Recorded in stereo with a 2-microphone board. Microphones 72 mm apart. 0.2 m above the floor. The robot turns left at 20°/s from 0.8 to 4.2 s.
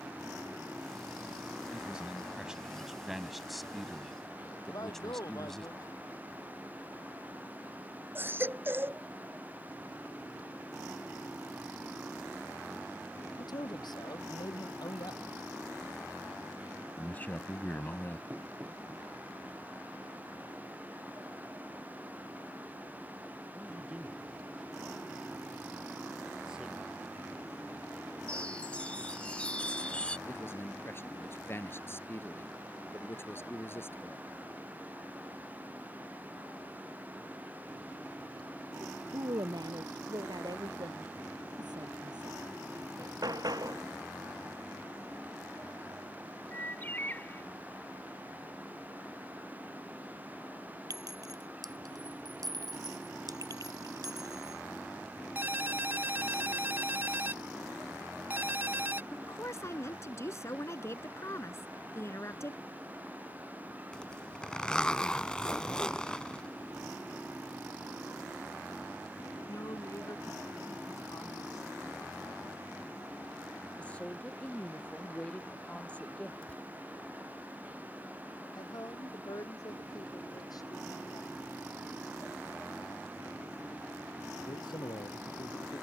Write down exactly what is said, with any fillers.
It was an impression which vanished speedily, but which was irresistible. He told himself he made him own that. In this chapter, we are not at. It was an impression which vanished speedily, but which was irresistible. Fool of mine wrote out everything. He said do so when I gave the promise, he interrupted. No, you never kept the promise. A soldier in uniform waited for opposite gift. At home, the burdens of the people were extreme. With similarity to the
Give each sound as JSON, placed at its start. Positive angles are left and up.
{"t": 1.7, "sound": "a man speaking", "side_deg": -15}
{"t": 4.7, "sound": "a man speaking", "side_deg": 55}
{"t": 8.2, "sound": "a baby crying", "side_deg": -30}
{"t": 13.4, "sound": "a man speaking", "side_deg": 70}
{"t": 17.0, "sound": "a man speaking", "side_deg": 25}
{"t": 18.3, "sound": "knocking", "side_deg": -15}
{"t": 23.5, "sound": "a man speaking", "side_deg": -10}
{"t": 28.3, "sound": "a chime", "side_deg": 15}
{"t": 30.3, "sound": "a man speaking", "side_deg": 30}
{"t": 38.8, "sound": "a woman speaking", "side_deg": -75}
{"t": 42.8, "sound": "hammering", "side_deg": -60}
{"t": 46.5, "sound": "a bird", "side_deg": 25}
{"t": 50.9, "sound": "a clink", "side_deg": -60}
{"t": 55.4, "sound": "a ringtone", "side_deg": -30}
{"t": 59.1, "sound": "a woman speaking", "side_deg": 40}
{"t": 63.9, "sound": "a zipper", "side_deg": 10}
{"t": 69.5, "sound": "a woman speaking", "side_deg": 50}
{"t": 73.8, "sound": "a woman speaking", "side_deg": 15}
{"t": 76.4, "sound": "tearing paper", "side_deg": 20}
{"t": 78.5, "sound": "a woman speaking", "side_deg": 60}
{"t": 84.4, "sound": "a man speaking", "side_deg": 75}